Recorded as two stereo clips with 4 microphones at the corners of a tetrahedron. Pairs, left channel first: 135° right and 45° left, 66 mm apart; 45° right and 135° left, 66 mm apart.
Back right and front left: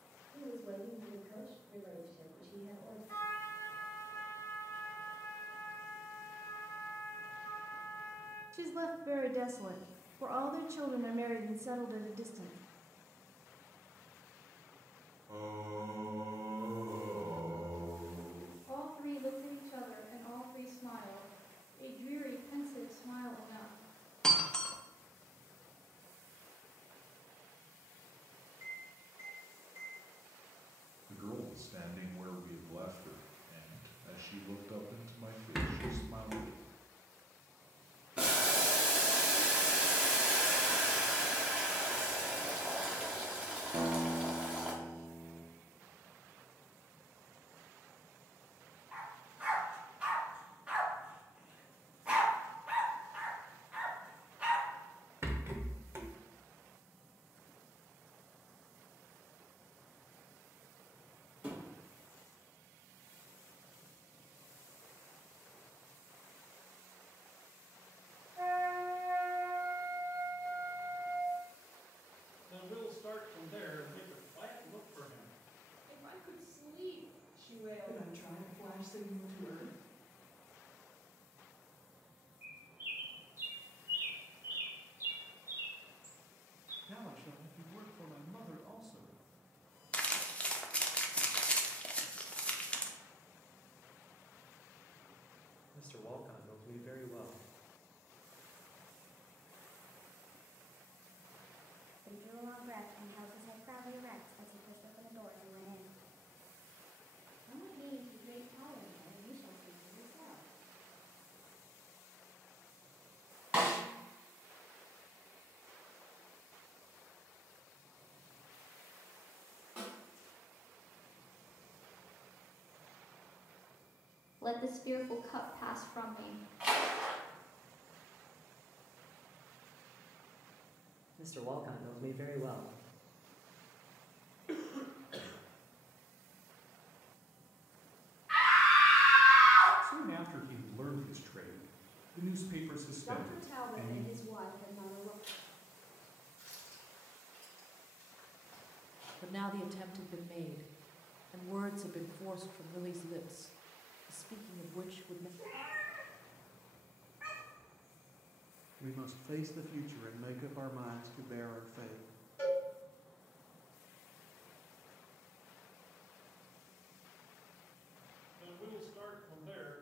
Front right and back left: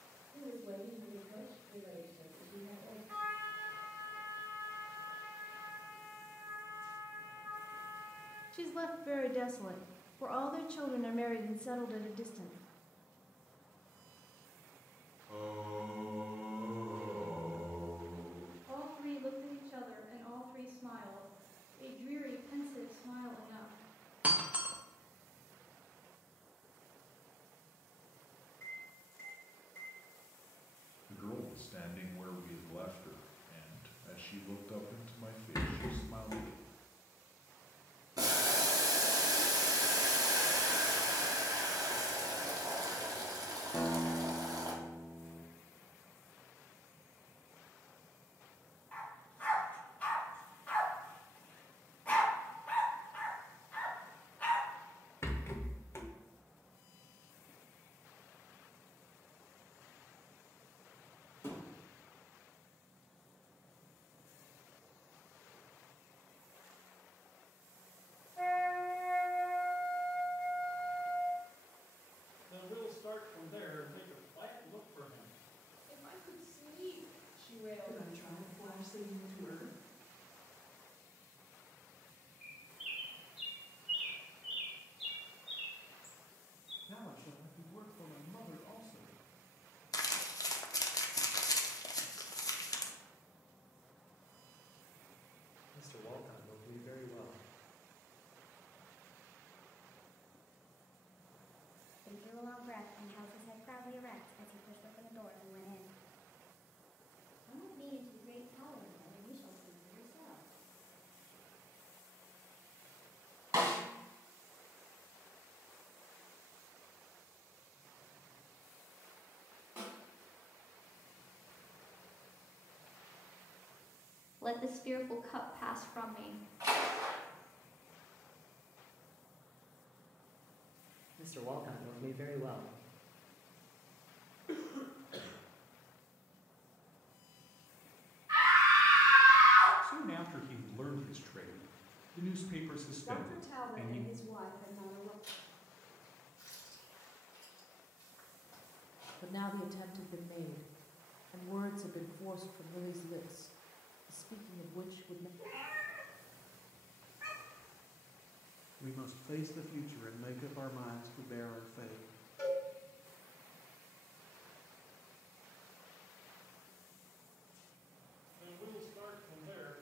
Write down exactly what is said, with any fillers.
He was waiting for the coach relationship which we have always. She's left very desolate, for all their children are married and settled at a distance. Oh. All three looked at each other, and all three smiled, a dreary, pensive smile enough. The girl was standing where we had left her, and as she looked up into my face, she smiled again. Start from there and make a quiet look for him. If I could sleep, she wailed. Could I try to flash signal to her? Now I shall have to work for my mother also. Mister Walcott will do very well. He drew a long breath and held his head proudly erect as he pushed open the doors and went in. Come with me to the great parlor, and you shall see for yourself. Let this fearful cup pass from me. Mister Walcott knows me very well. Soon after he had learned his trade, the newspaper suspended. Doctor Talbot and, and his wife had not arrived. But now the attempt had been made, and words had been forced from Lily's lips, the speaking of which would never... We must face the future and make up our minds to bear our fate. And we will start from there.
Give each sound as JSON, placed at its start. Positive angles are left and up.
{"t": 0.3, "sound": "a woman speaking", "azimuth_deg": 100, "distance_m": 1.9}
{"t": 3.1, "sound": "a trumpet", "azimuth_deg": -165, "distance_m": 0.8}
{"t": 8.5, "sound": "a woman speaking", "azimuth_deg": 25, "distance_m": 0.5}
{"t": 15.3, "sound": "singing", "azimuth_deg": 65, "distance_m": 0.6}
{"t": 18.7, "sound": "a woman speaking", "azimuth_deg": -160, "distance_m": 0.7}
{"t": 24.2, "sound": "breaking glass", "azimuth_deg": 160, "distance_m": 0.6}
{"t": 28.6, "sound": "a microwave", "azimuth_deg": 5, "distance_m": 1.3}
{"t": 31.1, "sound": "a man speaking", "azimuth_deg": 20, "distance_m": 0.7}
{"t": 35.5, "sound": "a rattle", "azimuth_deg": -45, "distance_m": 0.8}
{"t": 38.2, "sound": "boiling", "azimuth_deg": 115, "distance_m": 0.8}
{"t": 43.7, "sound": "a guitar", "azimuth_deg": 20, "distance_m": 0.7}
{"t": 48.9, "sound": "a dog barking", "azimuth_deg": -5, "distance_m": 1.0}
{"t": 55.2, "sound": "a rattle", "azimuth_deg": 0, "distance_m": 0.7}
{"t": 61.4, "sound": "a thud", "azimuth_deg": -15, "distance_m": 1.2}
{"t": 68.4, "sound": "a flute", "azimuth_deg": 30, "distance_m": 0.5}
{"t": 72.5, "sound": "a man speaking", "azimuth_deg": -70, "distance_m": 1.5}
{"t": 75.9, "sound": "a woman speaking", "azimuth_deg": 35, "distance_m": 1.8}
{"t": 77.9, "sound": "a woman speaking", "azimuth_deg": -85, "distance_m": 1.8}
{"t": 82.4, "sound": "a bird", "azimuth_deg": 50, "distance_m": 1.1}
{"t": 86.9, "sound": "a man speaking", "azimuth_deg": -45, "distance_m": 1.0}
{"t": 89.9, "sound": "crumpling", "azimuth_deg": -65, "distance_m": 0.5}
{"t": 95.7, "sound": "a man speaking", "azimuth_deg": -70, "distance_m": 0.8}
{"t": 102.0, "sound": "a woman speaking", "azimuth_deg": 15, "distance_m": 0.6}
{"t": 107.5, "sound": "a woman speaking", "azimuth_deg": 60, "distance_m": 2.0}
{"t": 113.5, "sound": "a snare drum", "azimuth_deg": 110, "distance_m": 1.7}
{"t": 119.8, "sound": "a snare drum", "azimuth_deg": 85, "distance_m": 1.8}
{"t": 124.4, "sound": "a woman speaking", "azimuth_deg": -120, "distance_m": 0.8}
{"t": 126.6, "sound": "a splash", "azimuth_deg": 110, "distance_m": 1.7}
{"t": 131.2, "sound": "a man speaking", "azimuth_deg": 80, "distance_m": 0.6}
{"t": 134.5, "sound": "a cough", "azimuth_deg": -60, "distance_m": 1.3}
{"t": 138.3, "sound": "a scream", "azimuth_deg": 125, "distance_m": 1.2}
{"t": 139.8, "sound": "a man speaking", "azimuth_deg": 25, "distance_m": 0.6}
{"t": 143.0, "sound": "a woman speaking", "azimuth_deg": -90, "distance_m": 1.0}
{"t": 145.2, "sound": "a zipper", "azimuth_deg": -70, "distance_m": 1.7}
{"t": 149.2, "sound": "a woman speaking", "azimuth_deg": -45, "distance_m": 0.5}
{"t": 155.4, "sound": "a cat meowing", "azimuth_deg": 100, "distance_m": 1.9}
{"t": 158.8, "sound": "a man speaking", "azimuth_deg": 0, "distance_m": 0.5}
{"t": 162.4, "sound": "a cowbell", "azimuth_deg": -80, "distance_m": 2.0}
{"t": 168.4, "sound": "a man speaking", "azimuth_deg": 115, "distance_m": 1.2}